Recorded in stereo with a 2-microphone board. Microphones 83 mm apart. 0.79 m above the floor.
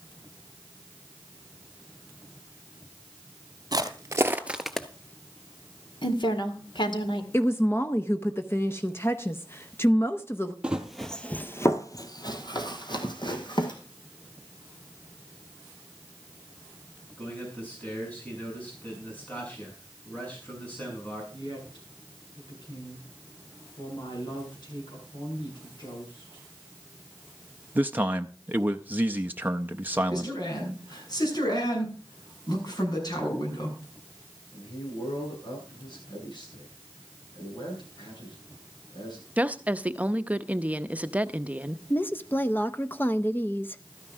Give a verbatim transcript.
Inferno, Canto Night. It was Molly who put the finishing touches to most of the... Going up the stairs, he noticed that Nastasia rushed from the samovar. Yet it became, for my love take upon me to joust. This time, it was Zizi's turn to be silent. Sister Anne, Sister Anne, look from the tower window. And he whirled up his heavy stick and went at it as... Just as the only good Indian is a dead Indian, Missus Blaylock reclined at ease.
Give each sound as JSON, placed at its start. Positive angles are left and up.
{"t": 3.7, "sound": "footsteps", "side_deg": -50, "distance_m": 1.2}
{"t": 6.0, "sound": "a woman speaking", "side_deg": 70, "distance_m": 1.9}
{"t": 7.3, "sound": "a woman speaking", "side_deg": 30, "distance_m": 0.8}
{"t": 10.6, "sound": "running footsteps", "side_deg": -10, "distance_m": 1.1}
{"t": 17.2, "sound": "a man speaking", "side_deg": 20, "distance_m": 6.5}
{"t": 21.3, "sound": "a woman speaking", "side_deg": 65, "distance_m": 9.5}
{"t": 27.8, "sound": "a man speaking", "side_deg": -20, "distance_m": 0.5}
{"t": 30.1, "sound": "a man speaking", "side_deg": 50, "distance_m": 6.5}
{"t": 34.5, "sound": "a man speaking", "side_deg": 60, "distance_m": 9.0}
{"t": 39.4, "sound": "a woman speaking", "side_deg": -15, "distance_m": 0.7}
{"t": 41.9, "sound": "a woman speaking", "side_deg": 25, "distance_m": 0.6}